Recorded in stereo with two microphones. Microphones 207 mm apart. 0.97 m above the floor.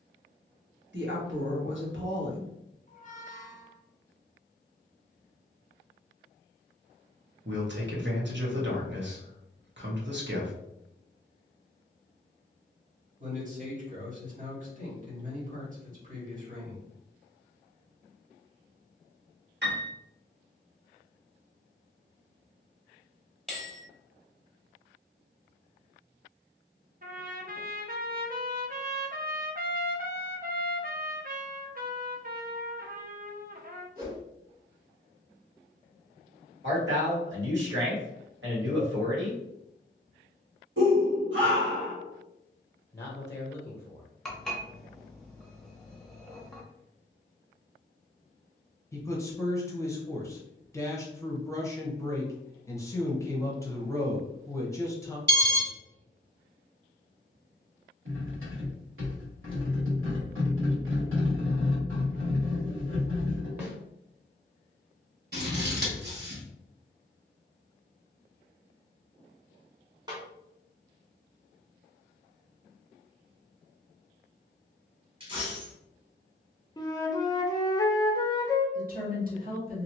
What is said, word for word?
The uproar was appalling. We'll take advantage of the darkness. Come to the skiff. Limit sage-grouse is now extinct in many parts of its previous reign. Art thou a new strength and a new authority? Not what they are looking for. He put spurs to his horse, dashed through brush and brake, and soon came up to the rogue, who had just toppled. Determined to help in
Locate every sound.
0.9 s a woman speaking: 65° right (ahead or behind), 1.2 m
2.9 s a squeak: 40° left (ahead or behind), 0.7 m
7.5 s a man speaking: 60° right (ahead or behind), 1.0 m
13.2 s a man speaking: 40° right (ahead or behind), 1.7 m
19.6 s a piano: 55° right (ahead or behind), 1.3 m
23.5 s a bell: centre (ahead or behind), 1.1 m
27.0 s a trumpet: 45° right (ahead or behind), 0.6 m
34.0 s a whoosh: 45° right (ahead or behind), 1.5 m
36.6 s a man speaking: 65° right (ahead or behind), 1.8 m
40.8 s a shout: 70° right (ahead or behind), 1.8 m
42.9 s a man speaking: 10° left (ahead or behind), 0.7 m
44.2 s dishes clattering: centre (ahead or behind), 0.8 m
48.9 s a man speaking: 15° left (ahead or behind), 0.9 m
55.3 s an alarm: 55° right (ahead or behind), 1.8 m
58.0 s cutlery clinking: 80° right, 1.7 m
63.6 s a snare drum: 10° right (ahead or behind), 1.1 m
65.3 s scissors: 55° right (ahead or behind), 1.4 m
70.1 s a snare drum: 20° right (ahead or behind), 1.3 m
75.2 s a dropped coin: 25° right (ahead or behind), 1.6 m
76.8 s a flute: 20° left (ahead or behind), 0.6 m
78.8 s a woman speaking: 45° right (ahead or behind), 1.4 m